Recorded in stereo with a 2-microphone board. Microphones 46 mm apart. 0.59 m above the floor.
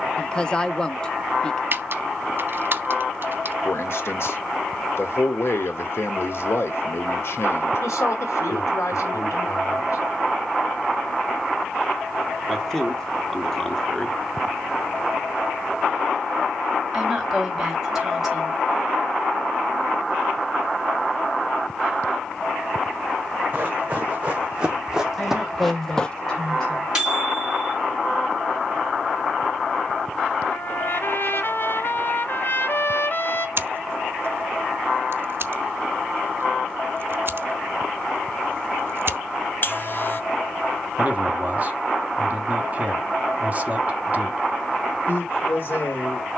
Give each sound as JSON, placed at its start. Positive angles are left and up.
{"t": 0.2, "sound": "a woman speaking", "side_deg": 15, "distance_m": 0.7}
{"t": 1.7, "sound": "typing on a keyboard", "side_deg": -45, "distance_m": 0.9}
{"t": 3.6, "sound": "a man speaking", "side_deg": 60, "distance_m": 1.4}
{"t": 7.8, "sound": "a woman speaking", "side_deg": 75, "distance_m": 2.5}
{"t": 12.5, "sound": "a man speaking", "side_deg": 10, "distance_m": 1.6}
{"t": 16.9, "sound": "a woman speaking", "side_deg": -10, "distance_m": 4.0}
{"t": 23.5, "sound": "running footsteps", "side_deg": -30, "distance_m": 3.5}
{"t": 25.2, "sound": "a woman speaking", "side_deg": 10, "distance_m": 1.8}
{"t": 26.9, "sound": "a microwave", "side_deg": -15, "distance_m": 4.0}
{"t": 30.5, "sound": "a trumpet", "side_deg": 50, "distance_m": 1.1}
{"t": 33.6, "sound": "scissors", "side_deg": -50, "distance_m": 0.6}
{"t": 39.6, "sound": "a buzzer", "side_deg": 45, "distance_m": 0.8}
{"t": 41.0, "sound": "a man speaking", "side_deg": -30, "distance_m": 1.4}
{"t": 45.1, "sound": "a man speaking", "side_deg": 45, "distance_m": 1.9}